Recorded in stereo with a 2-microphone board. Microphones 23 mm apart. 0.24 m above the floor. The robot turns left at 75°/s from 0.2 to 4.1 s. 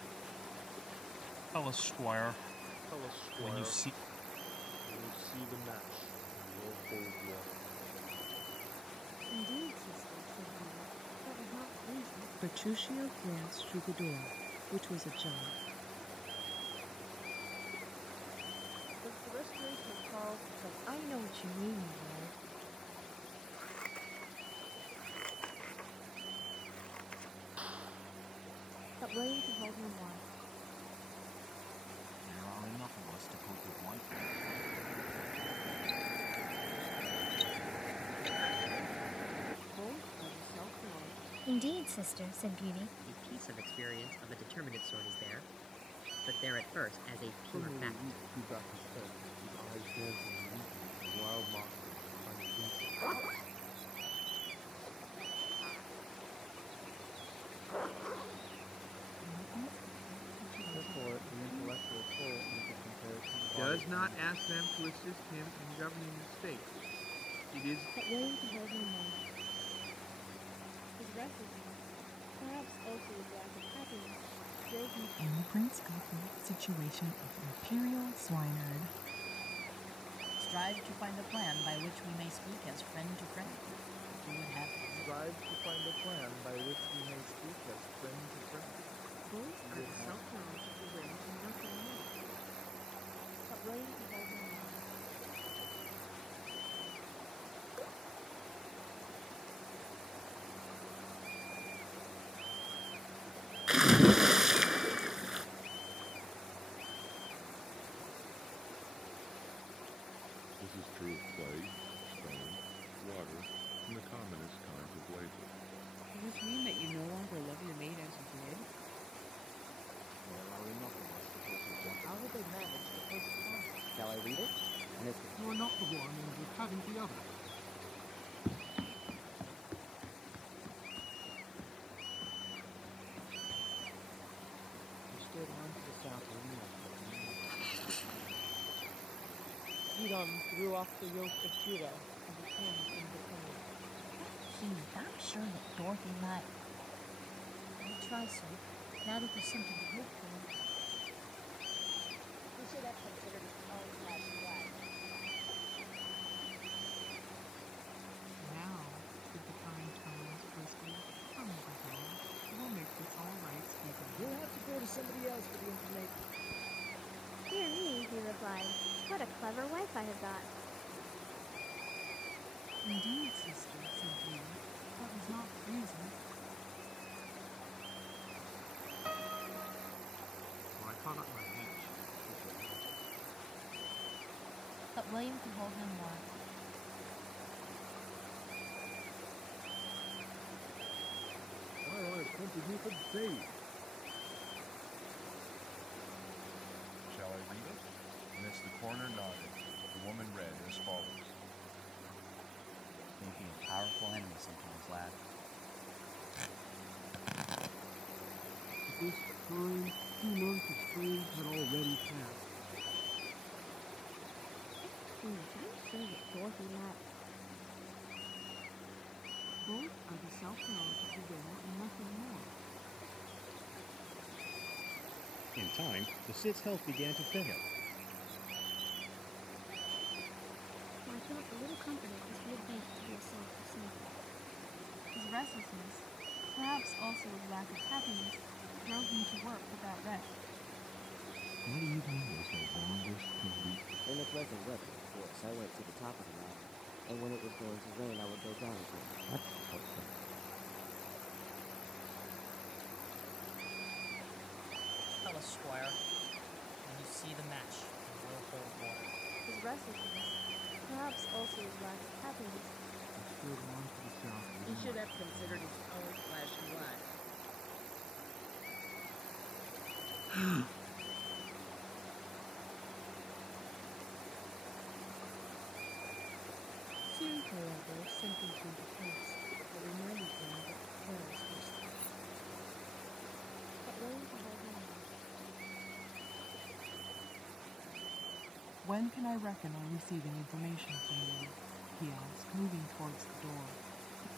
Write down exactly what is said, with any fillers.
Tell us, Squire. Tell us, Squire. When you see, when you see the match in your cold water. Indeed, sister, said Henry. That was not pleasing. Petruchio glanced through the door, which was ajar. Does the restoration of Charles because I know what you mean, my lord. But willing to hold him once. There are enough of us to cope with one thing. Indeed, sister, said Beauty. A piece of experience of a determinate sort is there, but there at first as a pure fact. He back his head, his eyes dancing and weeping, wild mockery, unthinkable. Therefore, the intellectual soul makes a comparison. Does not ask them to assist him in governing the state. It is but willing to hold no more. His restlessness, perhaps also his lack of happiness, drove him. And the prince got the situation of imperial swineherd. Strive to find a plan by which we may speak as friend to friend. If you would have it. Strive to find a plan by which we may speak as friend to friend. Both are the self-knowledge of the wind and nothing more. But willing to hold no more. This is true of clay, stone, water, and the commonest kinds of labor. Does this mean that you no longer love your mate as you did? There are enough of us to post it. How did they manage to post it on? Shall I read it? And if you are not the one and you haven't the other. We stood on to the south of the north. Edom threw off the yoke of Judah and became independent. Gee, I'm sure that Dorothy might. I'll try so, now that there's something to hope for. We should have considered his own flesh and blood. Now, said the kind tones briskly, come over here. We'll make this all right, Stephen. You'll have to go to somebody else for the information. Dear me, he replied. What a clever wife I have got. Indeed, sister, said he. That was not pleasing. Well, I caught up my hatch. But William could hold no more. My Lord tempted me for bait. Shall I read it? And as the coroner nodded, the woman read as follows. Making a powerful enemy sometimes, lad. This time, two months of spring had already passed. Hmm, I'm sure that Dorothy might. Both are the self-knowledge of the wind and nothing more. In time, the Cid's health began to fail. I felt a little comforted as we advanced to be a safe for safety. His restlessness, perhaps also his lack of happiness, drove him to work without rest. That evening was the longest two weeks. In the pleasant weather, of course, I went to the top of the mountain, and when it was going to rain, I would go down again. That's okay. Tell us, Squire, when you see the match in will hold water. His restlessness, perhaps also his lack of happiness. He should, on to the south. He should have considered his own flesh and blood. Soon, however, something came to pass that reminded him that Paris was there. But willing to hold him on. When can I reckon on receiving information from you? He asked, moving towards the door.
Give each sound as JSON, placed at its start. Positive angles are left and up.
{"t": 1.5, "sound": "a man speaking", "azimuth_deg": 110}
{"t": 2.9, "sound": "a man speaking", "azimuth_deg": -40}
{"t": 9.3, "sound": "a woman speaking", "side_deg": -15}
{"t": 12.4, "sound": "a woman speaking", "side_deg": -15}
{"t": 19.0, "sound": "a woman speaking", "side_deg": -60}
{"t": 20.9, "sound": "a woman speaking", "side_deg": -10}
{"t": 23.5, "sound": "scissors", "side_deg": 45}
{"t": 27.6, "sound": "a clap", "side_deg": -65}
{"t": 29.0, "sound": "a woman speaking", "side_deg": -85}
{"t": 32.2, "sound": "a man speaking", "side_deg": -15}
{"t": 34.1, "sound": "a doorbell", "side_deg": -20}
{"t": 39.7, "sound": "a woman speaking", "side_deg": 65}
{"t": 41.5, "sound": "a woman speaking", "side_deg": -15}
{"t": 43.1, "sound": "a man speaking", "side_deg": 45}
{"t": 47.5, "sound": "a man speaking", "side_deg": -30}
{"t": 53.0, "sound": "a zipper", "side_deg": 35}
{"t": 59.2, "sound": "a woman speaking", "side_deg": 60}
{"t": 60.7, "sound": "a man speaking", "side_deg": 85}
{"t": 63.3, "sound": "a man speaking", "side_deg": 50}
{"t": 68.0, "sound": "a woman speaking", "side_deg": 35}
{"t": 71.0, "sound": "a woman speaking", "side_deg": 50}
{"t": 75.2, "sound": "a woman speaking", "side_deg": 0}
{"t": 80.4, "sound": "a man speaking", "side_deg": -10}
{"t": 84.9, "sound": "a man speaking", "side_deg": -40}
{"t": 89.2, "sound": "a woman speaking", "side_deg": -65}
{"t": 93.5, "sound": "a woman speaking", "side_deg": 5}
{"t": 97.8, "sound": "dripping", "side_deg": -30}
{"t": 103.7, "sound": "a splash", "side_deg": -15}
{"t": 110.6, "sound": "a man speaking", "side_deg": -60}
{"t": 116.1, "sound": "a woman speaking", "side_deg": -50}
{"t": 120.2, "sound": "a man speaking", "side_deg": 55}
{"t": 122.0, "sound": "a man speaking", "side_deg": -35}
{"t": 123.9, "sound": "a man speaking", "side_deg": 10}
{"t": 125.4, "sound": "a man speaking", "side_deg": 55}
{"t": 128.4, "sound": "running footsteps", "side_deg": -65}
{"t": 135.1, "sound": "a man speaking", "side_deg": 80}
{"t": 137.4, "sound": "a sneeze", "side_deg": 30}
{"t": 139.9, "sound": "a woman speaking", "side_deg": -75}
{"t": 144.2, "sound": "a woman speaking", "side_deg": -35}
{"t": 147.8, "sound": "a woman speaking", "side_deg": 25}
{"t": 152.6, "sound": "a woman speaking", "side_deg": 30}
{"t": 158.4, "sound": "a woman speaking", "side_deg": -55}
{"t": 164.2, "sound": "a man speaking", "side_deg": 30}
{"t": 166.2, "sound": "chewing", "side_deg": -75}
{"t": 167.5, "sound": "a woman speaking", "side_deg": -10}
{"t": 172.8, "sound": "a woman speaking", "side_deg": -30}
{"t": 179.1, "sound": "a piano", "side_deg": -60}
{"t": 180.8, "sound": "a man speaking", "side_deg": 0}
{"t": 185.0, "sound": "a woman speaking", "side_deg": 5}
{"t": 191.8, "sound": "a man speaking", "side_deg": -65}
{"t": 197.1, "sound": "a man speaking", "side_deg": -15}
{"t": 203.2, "sound": "a man speaking", "side_deg": -10}
{"t": 206.3, "sound": "tearing paper", "side_deg": -35}
{"t": 208.9, "sound": "a man speaking", "side_deg": 35}
{"t": 214.8, "sound": "a woman speaking", "side_deg": 70}
{"t": 219.6, "sound": "a woman speaking", "side_deg": 45}
{"t": 225.6, "sound": "a man speaking", "side_deg": 35}
{"t": 231.1, "sound": "a woman speaking", "side_deg": 0}
{"t": 235.2, "sound": "a woman speaking", "side_deg": -35}
{"t": 241.7, "sound": "a man speaking", "side_deg": -20}
{"t": 244.1, "sound": "a man speaking", "side_deg": 20}
{"t": 249.3, "sound": "a man speaking", "side_deg": -80}
{"t": 255.2, "sound": "a man speaking", "side_deg": -5}
{"t": 259.5, "sound": "a woman speaking", "side_deg": 5}
{"t": 263.2, "sound": "a man speaking", "side_deg": -55}
{"t": 264.7, "sound": "a woman speaking", "side_deg": 60}
{"t": 270.3, "sound": "a gasp", "side_deg": 45}
{"t": 277.1, "sound": "a woman speaking", "side_deg": -20}
{"t": 281.9, "sound": "cutlery clinking", "side_deg": 65}
{"t": 283.9, "sound": "a woman speaking", "side_deg": -10}
{"t": 288.8, "sound": "a woman speaking", "side_deg": -45}